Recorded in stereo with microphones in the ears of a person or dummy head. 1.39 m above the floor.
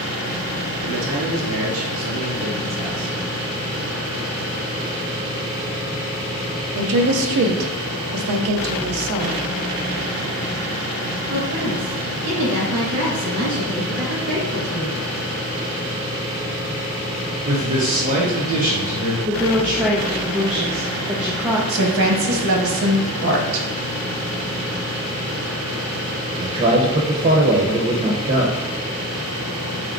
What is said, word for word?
From the time of his marriage, Sonny lived in his house. Entering the street is like entering the sun. Oh, Prince, give me back my dress and I shall be forever grateful to you. With this slight addition to her... The girl tried the bushes, but she caught Sir Francis Levison apart. He tried to put the fire light, but it would not come.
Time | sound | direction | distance
0.8 | a man speaking | 80° right | 1.0 m
6.8 | a woman speaking | 65° right (ahead or behind) | 0.7 m
11.3 | a woman speaking | 90° right | 1.7 m
17.4 | a man speaking | 45° right (ahead or behind) | 0.9 m
19.2 | a woman speaking | 10° right (ahead or behind) | 0.5 m
21.7 | a woman speaking | 75° right (ahead or behind) | 1.0 m
26.4 | a man speaking | 40° right (ahead or behind) | 0.6 m